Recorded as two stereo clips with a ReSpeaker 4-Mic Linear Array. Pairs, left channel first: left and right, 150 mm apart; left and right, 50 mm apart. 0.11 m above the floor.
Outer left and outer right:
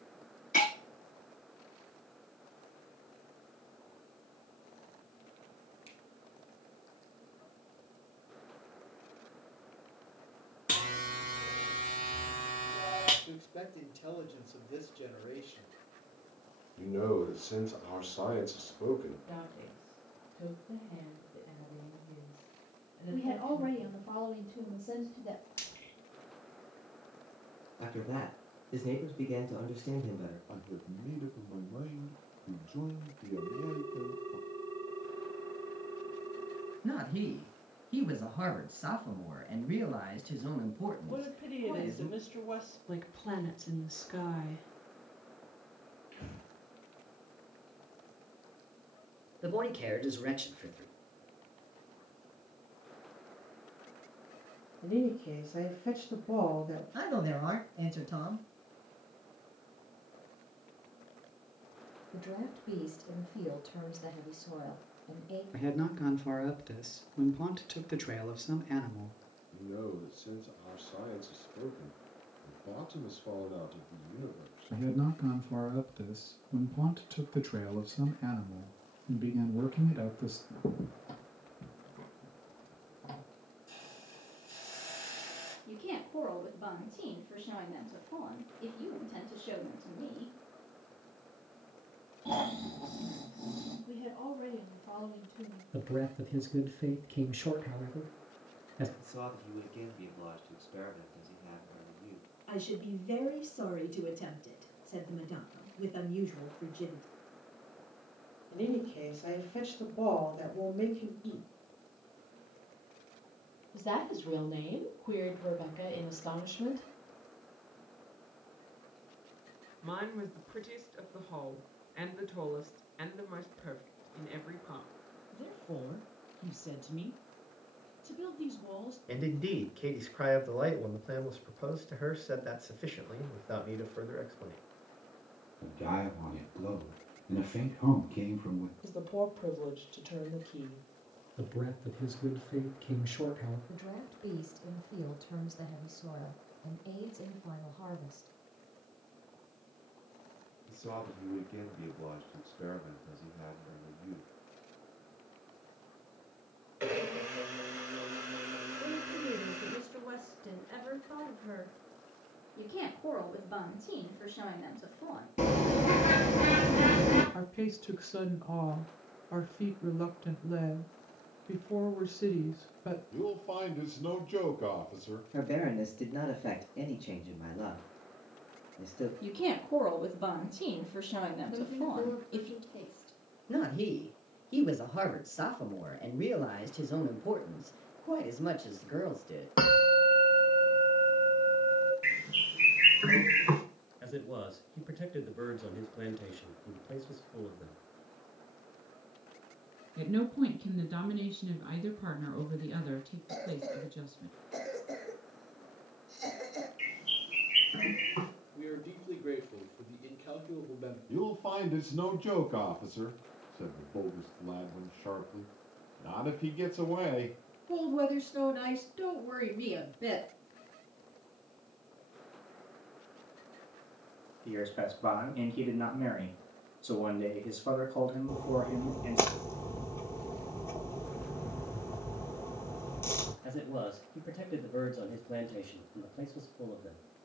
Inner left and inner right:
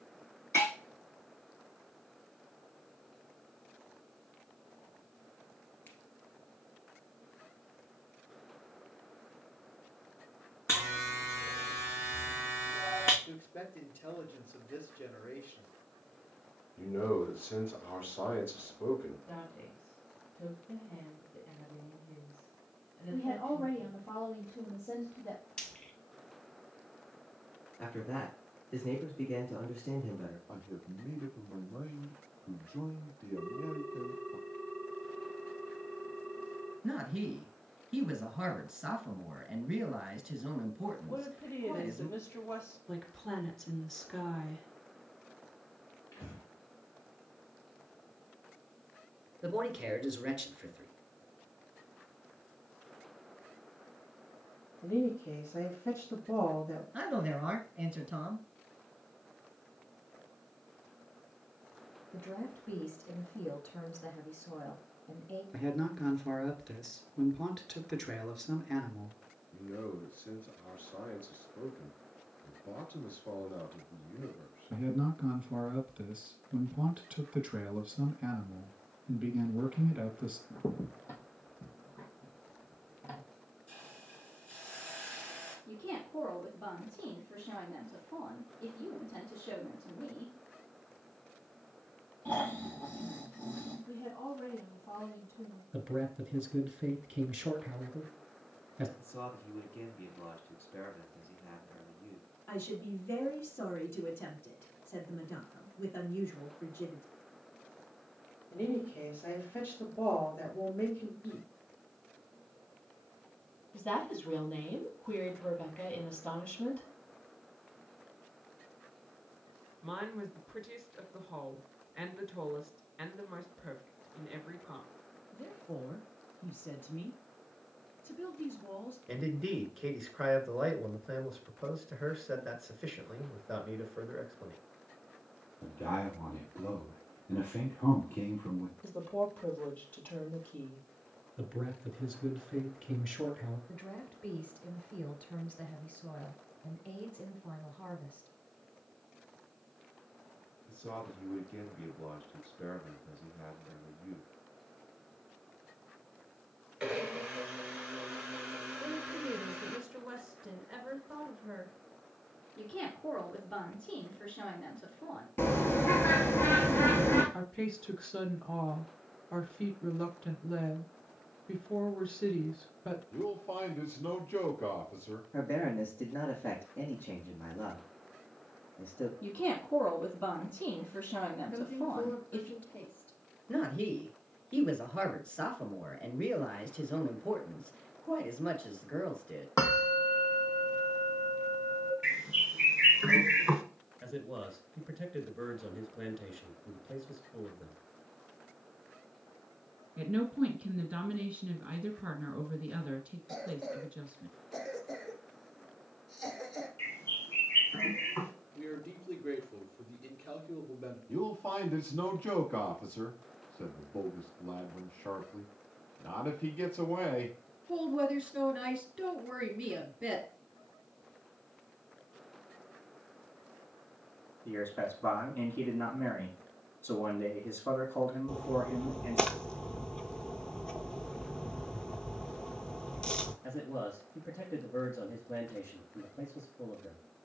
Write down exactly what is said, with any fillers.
To expect intelligence of this generation. You know that since our science has spoken. Daphne took the hand of the abbey in his. We had already on the following tomb ascended to death. After that, his neighbors began to understand him better. I have made up my mind to join the American. Not he. He was a Harvard sophomore and realized his own importance. What a pity it is that Mister West... Like planets in the sky. The morning carriage is wretched for three. In any case, I have fetched the ball that... I know there aren't, answered Tom. The draft beast in the field turns the heavy soil. I had not gone far up this when Pont took the trail of some animal. You know that since our science has spoken, the bottom has fallen out of the universe. I had not gone far up this when Pont took the trail of some animal and began working it up this... You can't quarrel with Bonteen for showing them to Fawn if you intend to show them to me. We had already in the following tomb. The breath of his good faith came short, however. As he saw that he would again be obliged to experiment as he had in early youth. I should be very sorry to attempt it, said the Madonna, with unusual frigidity. In any case, I have fetched the ball that will make him eat. Is that his real name? Queried Rebecca in astonishment. Mine was the prettiest of the whole, and the tallest, and the most perfect in every part. Therefore, you said to me, to build these walls... And indeed, Katie's cry of delight when the plan was proposed to her said that sufficiently, without need of further explanation. A diabolic glow, and a faint hum came from within. It was the poor privilege to turn the key. The breath of his good faith came short, however. The draft beast in the field turns the heavy soil, and aids in the final harvest. He saw that he would again be obliged to experiment as he had in early youth. What a pity it is that Mister Weston ever thought of her. You can't quarrel with Bonteen for showing them to Fawn. Our pace took sudden awe, our feet reluctant led. Before were cities, but... You'll find it's no joke, officer. Her barrenness did not affect any change in my love. I still... You can't quarrel with Bonteen for showing them to Fawn if you taste. Not he. He was a Harvard sophomore and realized his own importance quite as much as the girls did. As it was, he protected the birds on his plantation, and the place was full of them. At no point can the domination of either partner over the other take the place of adjustment. We are deeply grateful for the incalculable benefit. You'll find it's no joke, officer, said the bogus Gladwin sharply. Not if he gets away. Cold weather, snow and ice don't worry me a bit. The years passed by, and he did not marry. So one day his father called him before him and said... As it was, he protected the birds on his plantation, and the place was full of them.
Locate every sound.
0.5 s breaking glass: 65° left (ahead or behind), 2.5 m
5.9 s a finger snap: 40° left (ahead or behind), 1.7 m
10.7 s a buzzer: 65° left (ahead or behind), 1.7 m
13.3 s a man speaking: 45° left (ahead or behind), 1.6 m
16.8 s a man speaking: 50° left (ahead or behind), 2.5 m
19.3 s a woman speaking: 30° left (ahead or behind), 2.5 m
23.1 s a woman speaking: 60° left (ahead or behind), 2.5 m
25.6 s frying: 20° left (ahead or behind), 0.9 m
27.8 s a man speaking: 40° left (ahead or behind), 2 m
30.5 s a man speaking: 50° left (ahead or behind), 2.5 m
33.4 s a ringtone: 15° left (ahead or behind), 1.2 m
36.8 s a woman speaking: 10° right (ahead or behind), 1.1 m
41.1 s a woman speaking: 55° left (ahead or behind), 2.5 m
42.9 s a woman speaking: 5° left (ahead or behind), 1.2 m
46.1 s breathing: 80° left, 2.5 m
49.4 s a man speaking: 10° right (ahead or behind), 1.2 m
54.8 s a woman speaking: 70° left (ahead or behind), 3.5 m
56.9 s a man speaking: 25° right (ahead or behind), 1.2 m
62.1 s a woman speaking: 40° left (ahead or behind), 3 m
65.5 s a man speaking: 5° left (ahead or behind), 1.2 m
69.5 s a man speaking: 40° left (ahead or behind), 1.3 m
74.7 s a man speaking: 20° right (ahead or behind), 1.1 m
80.5 s a crack: 65° left (ahead or behind), 1.0 m
83.7 s a hiss: 25° left (ahead or behind), 1.8 m
85.7 s a woman speaking: 60° left (ahead or behind), 3 m
92.2 s snoring: 40° left (ahead or behind), 3 m
93.9 s a woman speaking: 65° left (ahead or behind), 3 m
95.7 s a man speaking: 15° right (ahead or behind), 1.5 m
99.0 s a man speaking: 50° left (ahead or behind), 2.5 m
102.5 s a woman speaking: 55° left (ahead or behind), 3 m
108.5 s a woman speaking: 45° left (ahead or behind), 2 m
113.7 s a woman speaking: 30° left (ahead or behind), 2.5 m
119.8 s a woman speaking: 5° right (ahead or behind), 1.1 m
125.3 s a woman speaking: 45° left (ahead or behind), 1.7 m
129.1 s a man speaking: 5° right (ahead or behind), 1.2 m
135.6 s a man speaking: 45° left (ahead or behind), 2.5 m
138.8 s a woman speaking: 40° left (ahead or behind), 2.5 m
141.4 s a man speaking: 5° left (ahead or behind), 1.7 m
143.7 s a woman speaking: 25° left (ahead or behind), 1.5 m
150.7 s a man speaking: 25° left (ahead or behind), 1.4 m
156.8 s a blender: 15° right (ahead or behind), 1.3 m
158.8 s a woman speaking: 10° right (ahead or behind), 1.1 m
162.6 s a woman speaking: 20° left (ahead or behind), 1.3 m
165.4 s a bird: 55° left (ahead or behind), 1.1 m
167.3 s a woman speaking: 20° left (ahead or behind), 1.1 m
173.1 s a man speaking: 50° left (ahead or behind), 1.7 m
175.3 s a man speaking: 45° left (ahead or behind), 3.5 m
179.2 s a woman speaking: 45° left (ahead or behind), 3.5 m
181.5 s a woman speaking: 35° left (ahead or behind), 1.6 m
183.5 s a woman speaking: 25° left (ahead or behind), 1.2 m
189.6 s a bell: 75° left (ahead or behind), 0.8 m
192.0 s a bird: 15° right (ahead or behind), 0.8 m
194.0 s a man speaking: centre (ahead or behind), 1.1 m
200.0 s a woman speaking: 15° right (ahead or behind), 1.2 m
203.3 s a cough: centre (ahead or behind), 1.6 m
206.8 s a bird: 55° left (ahead or behind), 1.9 m
208.6 s a man speaking: 20° left (ahead or behind), 1.6 m
211.1 s a man speaking: 45° left (ahead or behind), 1.8 m
217.7 s a woman speaking: 15° right (ahead or behind), 1.8 m
224.4 s a man speaking: 45° left (ahead or behind), 3.5 m
228.3 s a splash: 15° left (ahead or behind), 0.5 m
233.4 s a man speaking: 70° left (ahead or behind), 3.5 m